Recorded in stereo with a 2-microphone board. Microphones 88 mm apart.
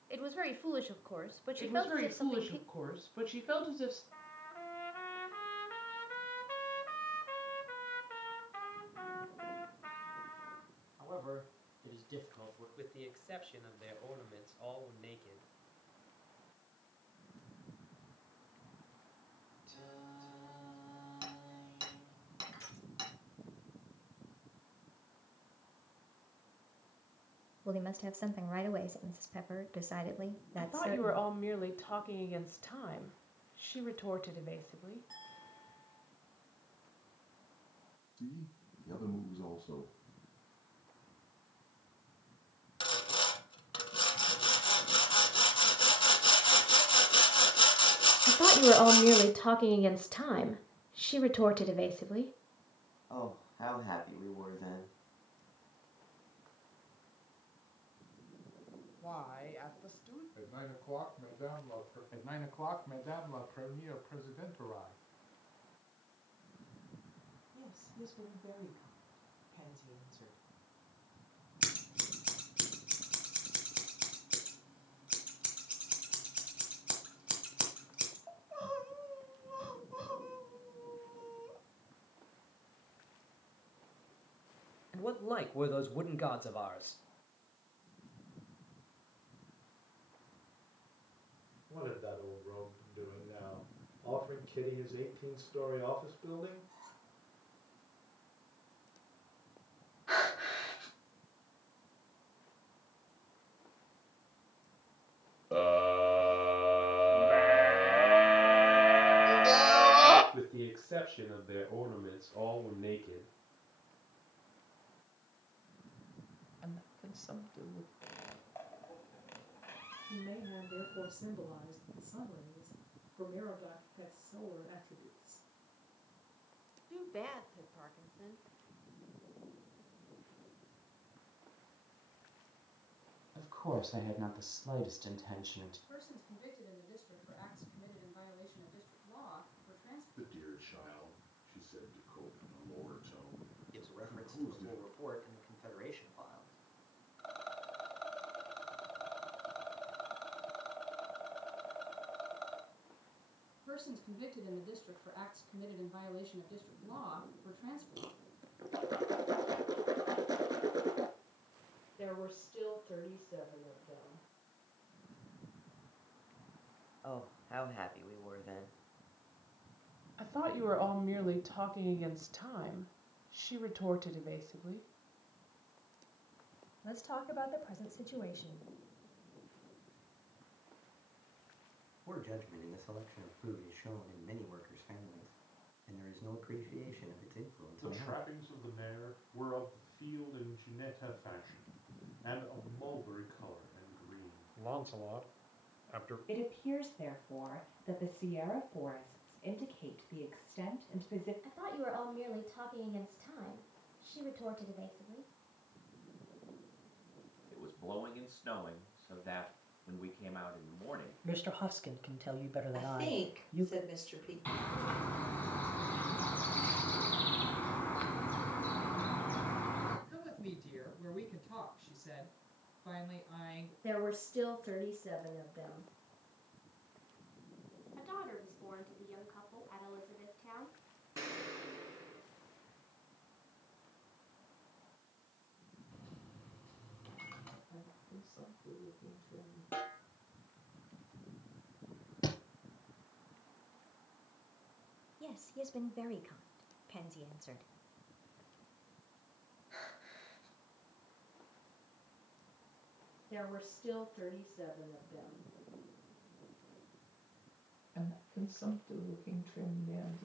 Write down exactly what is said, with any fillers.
It was very foolish, of course, but she it felt was very as if foolish, something... of course, but she felt as if... However, it is difficult for... With the exception of their ornaments, all were naked. Well, he must have something right away, said Missus Pepper, decidedly. That's I thought certain. You were all merely talking against time, she retorted evasively. See? The other moves also. I thought you were all merely talking against time, she retorted evasively. Oh, how happy we were then. Why, at the studio? At nine o'clock, Madame la Pre- At nine o'clock, Madame la Première Presidente arrived. Yes, he has been very kind, Pansy answered. And what like were those wooden gods of ours? What is that old rogue doing now? Offering Kitty his eighteen-story office building? Uh... With the exception of their ornaments, all were naked. And that can something with... He may have therefore symbolized the sun rays for Merodach Pet's solar attributes. Too bad, Pip Parkinson. Of course, I had not the slightest intention to... Persons convicted in the district for acts committed in violation of district law were transferred... The dear child, she said to Cope in a lower tone. Gives a reference to the full report in the Confederation files. Persons convicted in the district for acts committed in violation of district law were transferred. There were still thirty-seven of them. Oh, how happy we were then. I thought you were all merely talking against time, she retorted evasively. Let's talk about the present situation. Poor judgment in the selection of food is shown in many workers' families, and there is no appreciation of its influence on health. The trappings of the mare were of field and Ginetta fashion, and of mulberry color and green. Lancelot, after... It appears, therefore, that the Sierra forests indicate the extent and specific... I thought you were all merely talking against time, she retorted evasively. It was blowing and snowing, so that... When we came out in the morning... Mister Hoskin can tell you better than I. I think, you said Mister P. Come with me, dear, where we can talk, she said, finally eyeing... There were still thirty-seven of them. A daughter was born to the young couple at Elizabethtown. Yes, he has been very kind, Pansy answered. There were still thirty-seven of them. And that consumptive-looking trim man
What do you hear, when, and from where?
0.1 s a woman speaking: 20° right (ahead or behind), 0.9 m
1.6 s a woman speaking: 15° right (ahead or behind), 1.6 m
4.1 s a trumpet: 25° left (ahead or behind), 1.6 m
11.0 s a man speaking: 45° right (ahead or behind), 2.5 m
12.8 s a man speaking: 10° right (ahead or behind), 1.5 m
19.7 s singing: 15° right (ahead or behind), 4.5 m
21.2 s hammering: 60° right (ahead or behind), 2 m
22.5 s crushing: 35° left (ahead or behind), 3 m
27.6 s a woman speaking: 20° right (ahead or behind), 0.9 m
30.6 s a woman speaking: 25° left (ahead or behind), 1.0 m
35.1 s a clink: 50° right (ahead or behind), 5 m
38.2 s a man speaking: 50° left (ahead or behind), 1.7 m
42.8 s sawing: 75° left (ahead or behind), 0.6 m
48.2 s a woman speaking: 15° left (ahead or behind), 0.9 m
53.1 s a man speaking: 50° left (ahead or behind), 1.8 m
59.0 s a woman speaking: 15° left (ahead or behind), 1.2 m
60.4 s a man speaking: 45° left (ahead or behind), 4.5 m
62.1 s a man speaking: 20° left (ahead or behind), 2 m
67.5 s a woman speaking: 55° right (ahead or behind), 2.5 m
71.6 s scissors: 15° right (ahead or behind), 1.6 m
78.3 s crying: 10° right (ahead or behind), 1.5 m
84.9 s a man speaking: 25° left (ahead or behind), 1.1 m
91.7 s a man speaking: 55° right (ahead or behind), 5 m
96.7 s a squeak: 50° right (ahead or behind), 3 m
100.1 s breathing: centre (ahead or behind), 6.5 m
105.5 s a scream: 5° right (ahead or behind), 1.0 m
110.3 s a man speaking: 45° right (ahead or behind), 1.8 m
116.6 s a woman speaking: 5° right (ahead or behind), 1.4 m
118.0 s a squeak: 30° left (ahead or behind), 0.8 m
120.1 s a woman speaking: 55° right (ahead or behind), 3.5 m
126.9 s a woman speaking: 5° right (ahead or behind), 0.9 m
133.3 s a woman speaking: 50° right (ahead or behind), 2 m
135.9 s a woman speaking: 45° left (ahead or behind), 4.5 m
140.2 s a man speaking: 30° right (ahead or behind), 3.5 m
143.7 s a man speaking: 5° left (ahead or behind), 2.5 m
147.2 s a rattle: 5° left (ahead or behind), 1.4 m
153.7 s a woman speaking: 65° right (ahead or behind), 3 m
158.0 s a whoosh: 45° right (ahead or behind), 1.0 m
162.0 s a woman speaking: 15° left (ahead or behind), 6 m
167.0 s a man speaking: 20° left (ahead or behind), 1.0 m
170.2 s a woman speaking: 40° right (ahead or behind), 1.2 m
176.8 s a woman speaking: 40° left (ahead or behind), 1.3 m
182.1 s a man speaking: 25° right (ahead or behind), 2 m
187.8 s a man speaking: 50° left (ahead or behind), 2.5 m
194.6 s a man speaking: 25° right (ahead or behind), 1.1 m
196.3 s a woman speaking: 25° left (ahead or behind), 5 m
201.4 s a woman speaking: 25° right (ahead or behind), 1.7 m
207.5 s a man speaking: 25° left (ahead or behind), 1.6 m
211.2 s a man speaking: 25° right (ahead or behind), 1.4 m
212.7 s a woman speaking: centre (ahead or behind), 6.5 m
214.4 s a bird: 20° left (ahead or behind), 1.9 m
220.1 s a woman speaking: 5° right (ahead or behind), 4.5 m
223.8 s a woman speaking: 30° right (ahead or behind), 4.5 m
228.0 s a woman speaking: 15° left (ahead or behind), 2.5 m
231.2 s an explosion: 40° right (ahead or behind), 3.5 m
235.9 s a microwave: 15° left (ahead or behind), 3 m
237.7 s a woman speaking: 55° left (ahead or behind), 3 m
239.7 s a snare drum: 20° left (ahead or behind), 2.5 m
242.2 s a thud: 50° left (ahead or behind), 0.9 m
245.2 s a woman speaking: centre (ahead or behind), 0.9 m
249.7 s breathing: 5° left (ahead or behind), 3 m
253.3 s a woman speaking: 15° left (ahead or behind), 5.5 m
257.9 s a woman speaking: 25° left (ahead or behind), 5 m